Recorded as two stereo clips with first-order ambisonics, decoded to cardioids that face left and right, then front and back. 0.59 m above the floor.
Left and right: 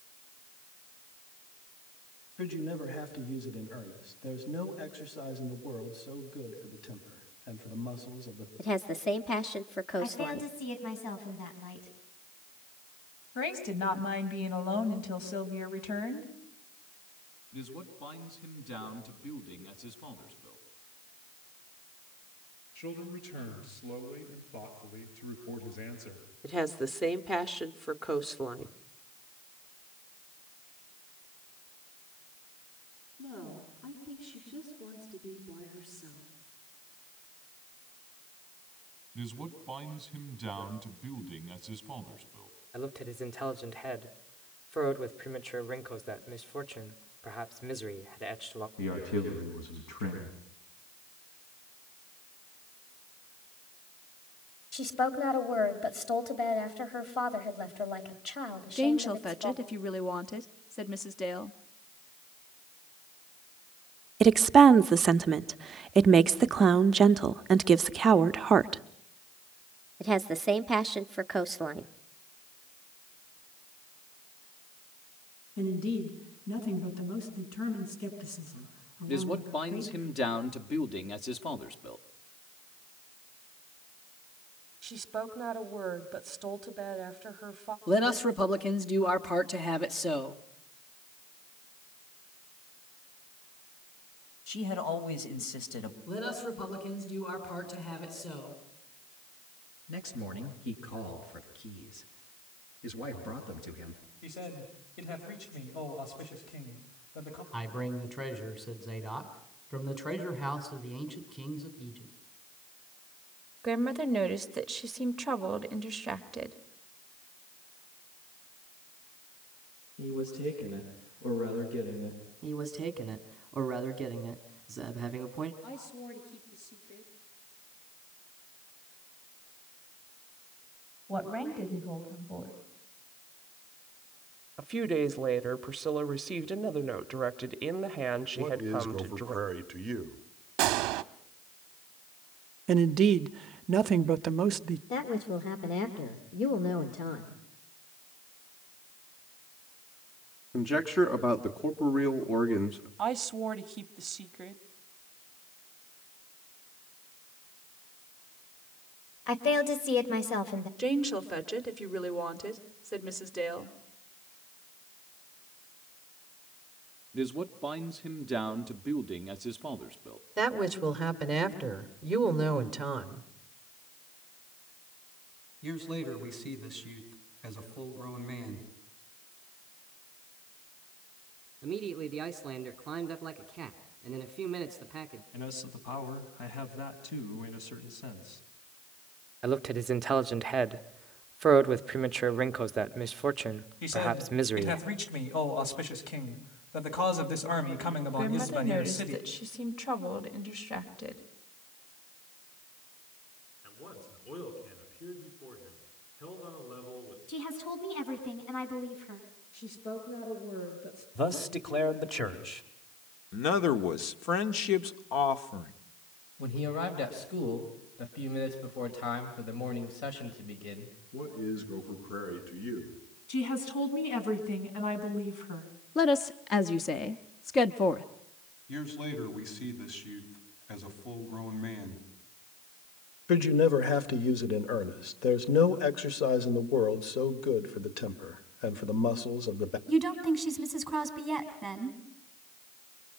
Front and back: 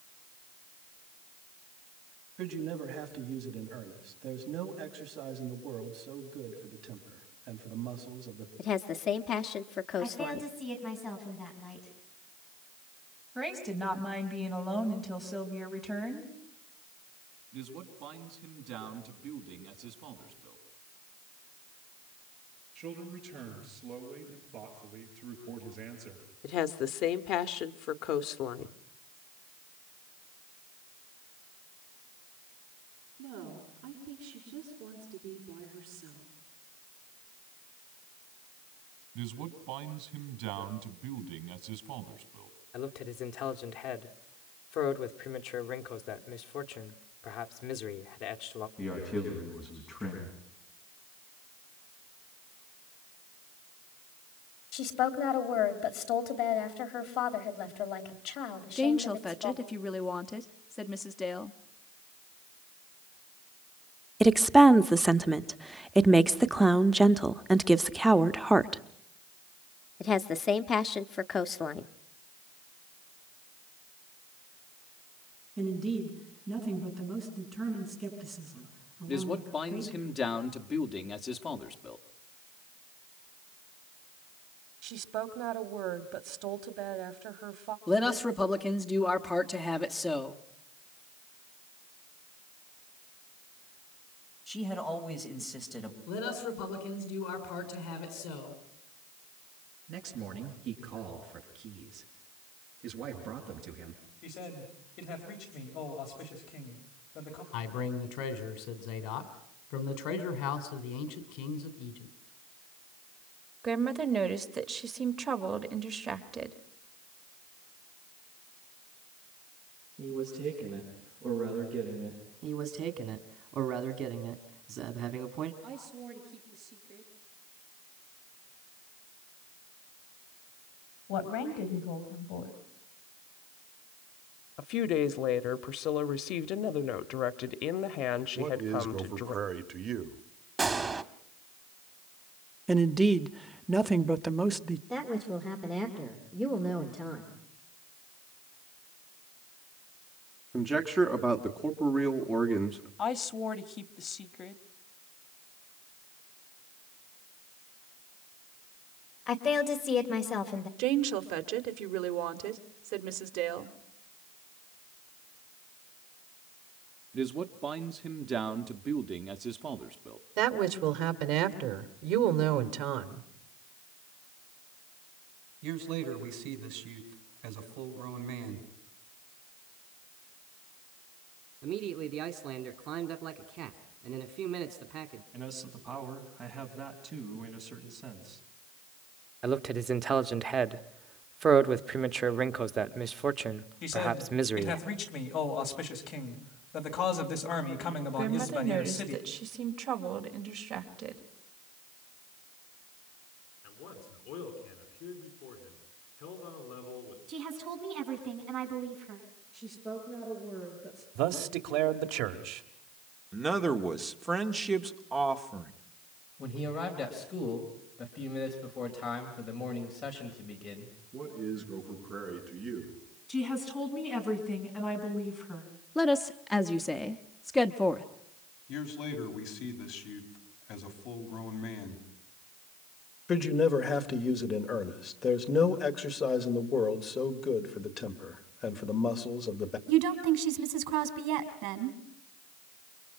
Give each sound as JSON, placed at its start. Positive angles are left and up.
{"t": 2.4, "sound": "a man speaking", "azimuth_deg": 140, "distance_m": 4.5}
{"t": 8.6, "sound": "a woman speaking", "azimuth_deg": 35, "distance_m": 1.0}
{"t": 10.0, "sound": "a woman speaking", "azimuth_deg": 85, "distance_m": 4.5}
{"t": 13.3, "sound": "a woman speaking", "azimuth_deg": 95, "distance_m": 4.0}
{"t": 17.5, "sound": "a man speaking", "azimuth_deg": 140, "distance_m": 5.0}
{"t": 22.8, "sound": "a man speaking", "azimuth_deg": 125, "distance_m": 8.5}
{"t": 26.4, "sound": "a woman speaking", "azimuth_deg": 5, "distance_m": 1.1}
{"t": 33.2, "sound": "a woman speaking", "azimuth_deg": 165, "distance_m": 6.5}
{"t": 39.1, "sound": "a man speaking", "azimuth_deg": -170, "distance_m": 3.5}
{"t": 42.7, "sound": "a man speaking", "azimuth_deg": 15, "distance_m": 1.2}
{"t": 48.8, "sound": "a man speaking", "azimuth_deg": 80, "distance_m": 4.5}
{"t": 54.7, "sound": "a woman speaking", "azimuth_deg": 35, "distance_m": 3.0}
{"t": 58.8, "sound": "a woman speaking", "azimuth_deg": 55, "distance_m": 0.8}
{"t": 64.2, "sound": "a woman speaking", "azimuth_deg": -100, "distance_m": 0.6}
{"t": 70.0, "sound": "a woman speaking", "azimuth_deg": -25, "distance_m": 0.6}
{"t": 75.6, "sound": "a man speaking", "azimuth_deg": 105, "distance_m": 8.0}
{"t": 79.1, "sound": "a man speaking", "azimuth_deg": 55, "distance_m": 1.5}
{"t": 84.8, "sound": "a woman speaking", "azimuth_deg": -155, "distance_m": 1.4}
{"t": 87.9, "sound": "a man speaking", "azimuth_deg": 70, "distance_m": 1.2}
{"t": 94.5, "sound": "a man speaking", "azimuth_deg": 90, "distance_m": 2.5}
{"t": 96.1, "sound": "a man speaking", "azimuth_deg": 30, "distance_m": 6.5}
{"t": 99.9, "sound": "a man speaking", "azimuth_deg": 135, "distance_m": 6.5}
{"t": 104.2, "sound": "a man speaking", "azimuth_deg": 40, "distance_m": 3.5}
{"t": 107.5, "sound": "a man speaking", "azimuth_deg": 5, "distance_m": 3.0}
{"t": 113.6, "sound": "a woman speaking", "azimuth_deg": -145, "distance_m": 1.2}
{"t": 120.0, "sound": "a man speaking", "azimuth_deg": 115, "distance_m": 6.5}
{"t": 122.4, "sound": "a man speaking", "azimuth_deg": -150, "distance_m": 1.7}
{"t": 125.6, "sound": "a woman speaking", "azimuth_deg": 125, "distance_m": 9.5}
{"t": 131.1, "sound": "a woman speaking", "azimuth_deg": 10, "distance_m": 3.0}
{"t": 134.6, "sound": "a woman speaking", "azimuth_deg": -25, "distance_m": 0.9}
{"t": 138.3, "sound": "a man speaking", "azimuth_deg": -145, "distance_m": 1.1}
{"t": 140.6, "sound": "a gunshot", "azimuth_deg": -105, "distance_m": 0.7}
{"t": 142.7, "sound": "a man speaking", "azimuth_deg": -100, "distance_m": 0.7}
{"t": 144.9, "sound": "a woman speaking", "azimuth_deg": 90, "distance_m": 2.0}
{"t": 150.5, "sound": "a man speaking", "azimuth_deg": 125, "distance_m": 1.2}
{"t": 153.0, "sound": "a woman speaking", "azimuth_deg": -45, "distance_m": 0.9}
{"t": 159.3, "sound": "a woman speaking", "azimuth_deg": 60, "distance_m": 2.5}
{"t": 160.8, "sound": "a woman speaking", "azimuth_deg": 175, "distance_m": 1.7}
{"t": 167.1, "sound": "a man speaking", "azimuth_deg": -165, "distance_m": 0.7}
{"t": 170.4, "sound": "a woman speaking", "azimuth_deg": 180, "distance_m": 2.0}
{"t": 175.6, "sound": "a man speaking", "azimuth_deg": 175, "distance_m": 4.5}
{"t": 181.6, "sound": "a man speaking", "azimuth_deg": -145, "distance_m": 1.5}
{"t": 185.3, "sound": "a man speaking", "azimuth_deg": 115, "distance_m": 4.0}
{"t": 189.4, "sound": "a man speaking", "azimuth_deg": -135, "distance_m": 0.7}
{"t": 193.8, "sound": "a man speaking", "azimuth_deg": 55, "distance_m": 3.5}
{"t": 198.2, "sound": "a woman speaking", "azimuth_deg": 135, "distance_m": 2.5}
{"t": 203.6, "sound": "a man speaking", "azimuth_deg": 35, "distance_m": 6.5}
{"t": 207.3, "sound": "a woman speaking", "azimuth_deg": 130, "distance_m": 6.5}
{"t": 209.5, "sound": "a woman speaking", "azimuth_deg": 100, "distance_m": 9.0}
{"t": 211.2, "sound": "a man speaking", "azimuth_deg": 160, "distance_m": 2.5}
{"t": 213.3, "sound": "a man speaking", "azimuth_deg": 105, "distance_m": 1.1}
{"t": 216.4, "sound": "a man speaking", "azimuth_deg": 65, "distance_m": 3.0}
{"t": 221.1, "sound": "a man speaking", "azimuth_deg": 110, "distance_m": 8.0}
{"t": 223.3, "sound": "a woman speaking", "azimuth_deg": 80, "distance_m": 5.5}
{"t": 225.9, "sound": "a woman speaking", "azimuth_deg": 75, "distance_m": 0.8}
{"t": 228.7, "sound": "a man speaking", "azimuth_deg": 40, "distance_m": 4.5}
{"t": 233.3, "sound": "a man speaking", "azimuth_deg": 65, "distance_m": 1.9}
{"t": 239.9, "sound": "a woman speaking", "azimuth_deg": -175, "distance_m": 4.0}